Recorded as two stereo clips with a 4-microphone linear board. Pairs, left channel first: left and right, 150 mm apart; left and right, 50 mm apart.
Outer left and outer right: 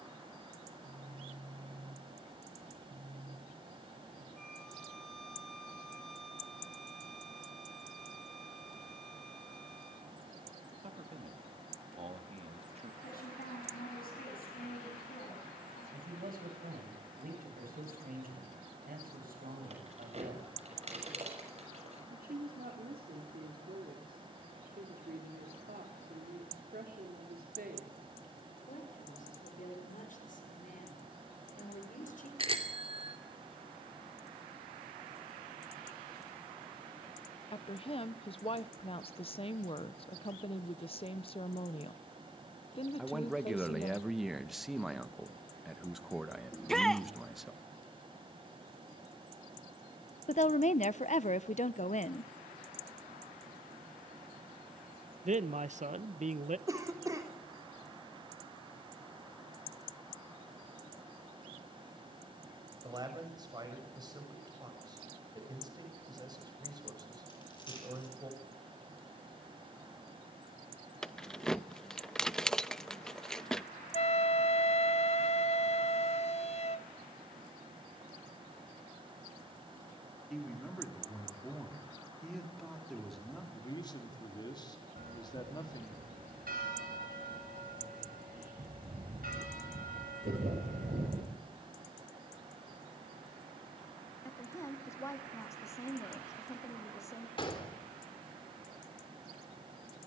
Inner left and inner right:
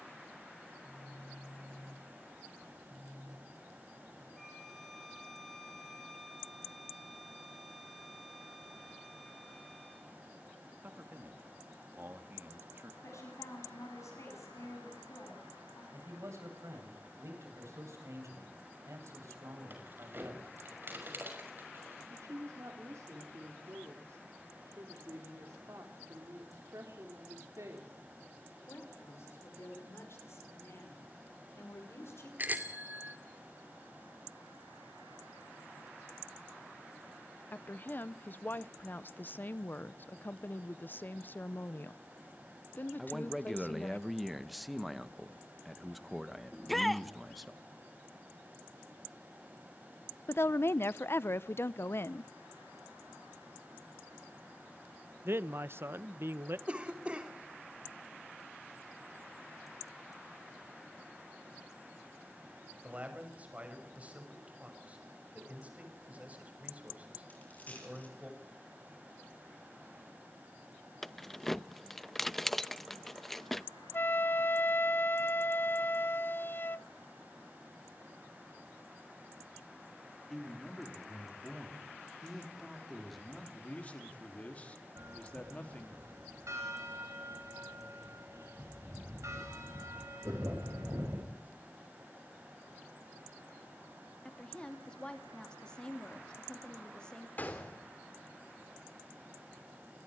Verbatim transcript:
Oh, if he was the friend, Lita was his angel, and his stronger, above. She was not listening to his words. She was reading his thoughts and the expression of his face. Both pieces were very much the same man, and were used to After him, his wife pronounced the same words, accompanied with the same ceremonial. Then the I went regularly every year to see my uncle, at whose court I had amused myself. But they'll remain there forever if we don't go in. Then, my son, being lit... The labyrinth spider is simply clocks. The instinct possesses resources which are important. He remembered the word born. He had thought there was enough reason for this. Is that nothing? After him, his wife pronounced the same words, accompanied with the same...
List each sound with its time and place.
0.6 s a phone buzzing: 80° right, 2.0 m
4.4 s a violin: 5° left (ahead or behind), 5.5 m
10.8 s a man speaking: 45° right (ahead or behind), 1.9 m
13.0 s a woman speaking: 75° left (ahead or behind), 10 m
15.9 s a man speaking: 70° right (ahead or behind), 9 m
19.7 s keys jangling: 45° right (ahead or behind), 6 m
22.1 s a woman speaking: 80° right, 3 m
28.7 s a woman speaking: 60° left (ahead or behind), 5 m
32.4 s a bicycle bell: 35° right (ahead or behind), 2.5 m
37.5 s a woman speaking: 40° left (ahead or behind), 0.8 m
43.0 s a man speaking: centre (ahead or behind), 1.1 m
46.5 s a shout: 5° left (ahead or behind), 0.9 m
50.3 s a woman speaking: 50° left (ahead or behind), 0.6 m
55.2 s a man speaking: 50° right (ahead or behind), 0.8 m
56.7 s a cough: 20° right (ahead or behind), 3.5 m
62.8 s a man speaking: 30° right (ahead or behind), 6.5 m
67.3 s a dropped coin: 30° left (ahead or behind), 7.5 m
71.0 s keys jangling: 5° left (ahead or behind), 0.6 m
73.9 s a flute: 45° left (ahead or behind), 0.6 m
80.3 s a man speaking: centre (ahead or behind), 3 m
83.5 s a man speaking: 30° left (ahead or behind), 2.5 m
85.0 s a bell: 70° right (ahead or behind), 6.5 m
90.2 s laughter: 70° right (ahead or behind), 3.5 m
94.2 s a woman speaking: 20° left (ahead or behind), 2.5 m
97.4 s a gunshot: 35° left (ahead or behind), 3.5 m